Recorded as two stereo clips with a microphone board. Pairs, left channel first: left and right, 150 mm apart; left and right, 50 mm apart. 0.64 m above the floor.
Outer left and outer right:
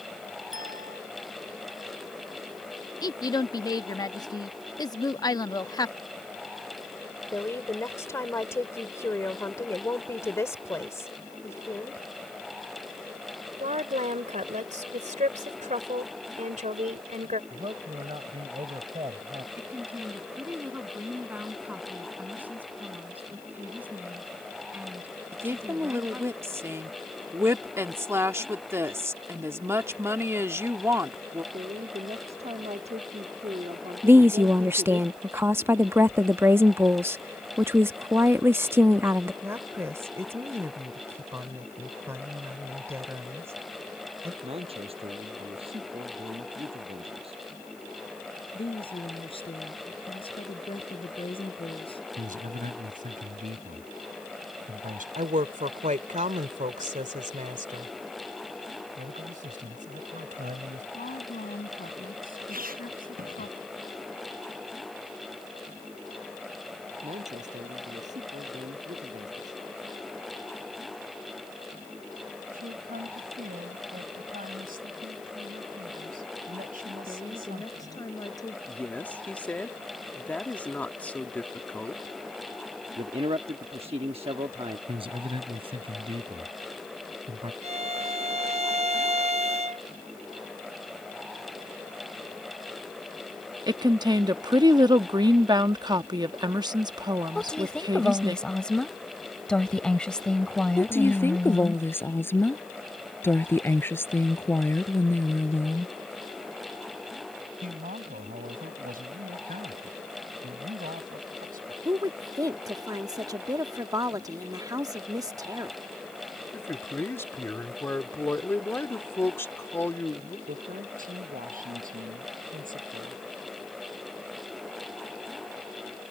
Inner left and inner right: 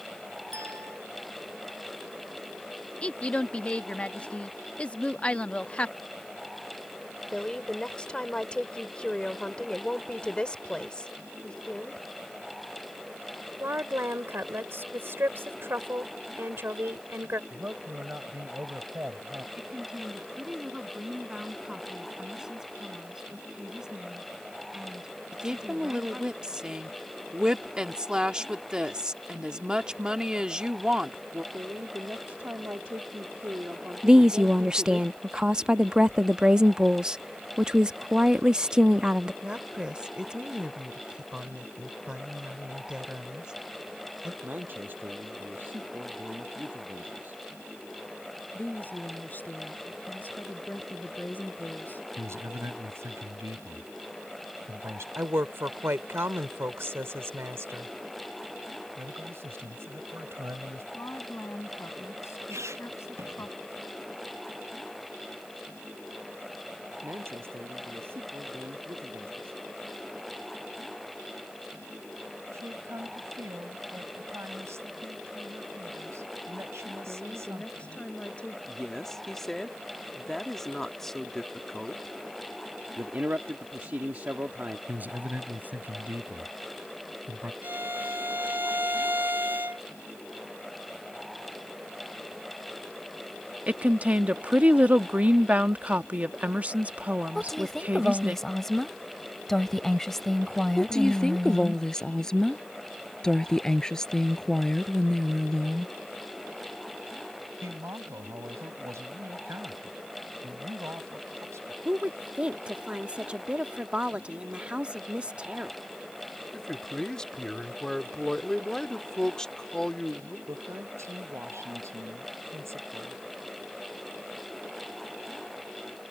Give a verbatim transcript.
If you don't behave, Your Majesty, this Blue Island will have to... Billy, the next time I take you curio hunting, it won't be to this place. Wild lamb cutlets with strips of truffle, anchovy, and gherkin. I hope you are not being overfed, huh? It contained pretty little green brown coffees, Missus Pam's with Katie's name, and... Gave them a little whip, saying, whip and slash with this, and as much money as you want. These, you understand, were caused by the breath of the brazen bulls, which was quietly stealing out of the... Not this. It's only you to keep on making fun of my dead earnings. At Manchester, we will keep on going with evil babies. These, you understand, were caused by the breath of the brazen bulls. He was evidently thinking deeply. I work for quite common folks, says his master. Medical assistance at our time with five long cutlets and strips of truffle. Manchester will be a sequel game with the babies. She had come to feel that the time was slipping through her fingers, and that she must see the next time I take you. Yes, he said. That is not so difficult. You've interrupted the proceedings several times. He was evidently thinking deeply. But it contained a pretty little green-bound copy of Emerson's poems. What do you with think Katie's of all this, Ozma? Dorothy anxiously inquired. What do you think of all this, Ozma? Dorothy anxiously inquired when they were alone. Who would think to find such a bit of frivolity in the house of Miss Terry? If you please, Peter inquired politely, why do folks call you Booker T. Washington, Principal?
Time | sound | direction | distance
0.5 | a clink | 70° right (ahead or behind) | ?
3.0 | a woman speaking | 25° left (ahead or behind) | ?
7.3 | a woman speaking | 20° left (ahead or behind) | ?
13.6 | a woman speaking | 55° right (ahead or behind) | ?
17.5 | a man speaking | 40° right (ahead or behind) | ?
19.6 | a woman speaking | 10° right (ahead or behind) | ?
25.3 | a woman speaking | 20° right (ahead or behind) | ?
31.5 | a woman speaking | 45° right (ahead or behind) | ?
34.0 | a woman speaking | 15° right (ahead or behind) | ?
39.4 | a woman speaking | 20° right (ahead or behind) | ?
44.4 | a man speaking | 40° right (ahead or behind) | ?
48.5 | a woman speaking | 40° left (ahead or behind) | ?
52.2 | a man speaking | 70° right (ahead or behind) | ?
55.1 | a woman speaking | 60° right (ahead or behind) | ?
59.0 | a man speaking | 65° right (ahead or behind) | ?
60.9 | a woman speaking | 70° left (ahead or behind) | ?
62.5 | a squeak | 75° right (ahead or behind) | ?
67.0 | a man speaking | 55° right (ahead or behind) | ?
72.5 | a woman speaking | 80° right | ?
77.1 | a woman speaking | 25° left (ahead or behind) | ?
78.7 | a woman speaking | 10° left (ahead or behind) | ?
83.0 | a man speaking | 40° right (ahead or behind) | ?
84.9 | a man speaking | 40° right (ahead or behind) | ?
87.6 | a violin | 45° right (ahead or behind) | ?
93.7 | a woman speaking | 30° right (ahead or behind) | ?
97.3 | a woman speaking | 5° left (ahead or behind) | ?
100.8 | a woman speaking | 15° left (ahead or behind) | ?
107.6 | a man speaking | 75° right (ahead or behind) | ?
111.8 | a woman speaking | 25° right (ahead or behind) | ?
116.5 | a man speaking | 15° left (ahead or behind) | ?
120.5 | a woman speaking | 70° right (ahead or behind) | ?